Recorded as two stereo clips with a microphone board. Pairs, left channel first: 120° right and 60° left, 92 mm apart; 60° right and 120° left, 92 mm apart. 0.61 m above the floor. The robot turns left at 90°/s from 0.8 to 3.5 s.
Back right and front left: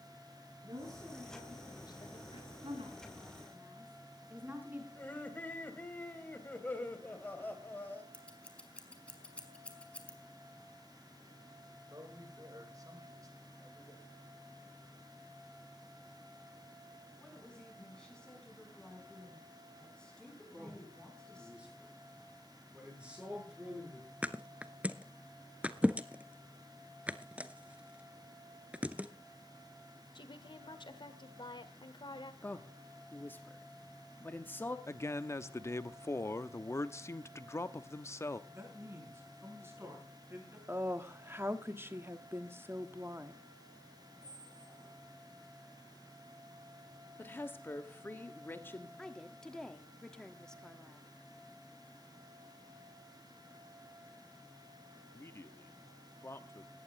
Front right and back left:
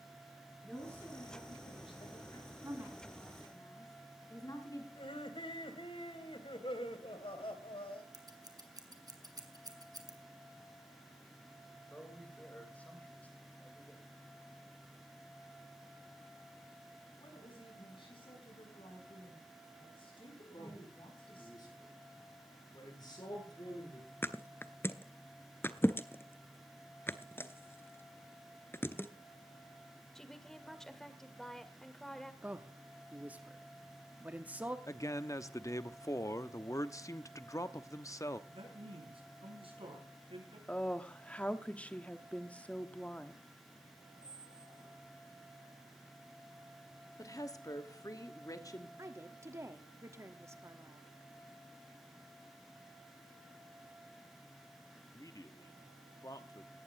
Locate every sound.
0.6 s a woman speaking: 20° left, 8 m; by 2.5 s 135° right, 8 m
2.6 s a woman speaking: 70° left, 5 m; by 4.8 s 10° right, 5 m
5.0 s laughter: 50° right, 3 m
8.1 s scissors: 165° left, 2 m
11.9 s a man speaking: 15° left, 3.5 m
17.2 s a woman speaking: 40° right, 7 m
20.5 s a man speaking: 20° right, 8 m
24.2 s a thud: 10° right, 0.7 m
30.1 s a woman speaking: 145° right, 1.7 m
32.4 s a man speaking: 175° right, 0.8 m
34.9 s a man speaking: 80° right, 0.7 m
38.5 s a man speaking: 120° left, 6 m
40.7 s a woman speaking: 10° left, 1.1 m
44.2 s a squeak: 20° right, 5.5 m
47.2 s a woman speaking: 65° right, 1.4 m
49.0 s a woman speaking: 160° left, 1.3 m
55.1 s a man speaking: 75° right, 0.7 m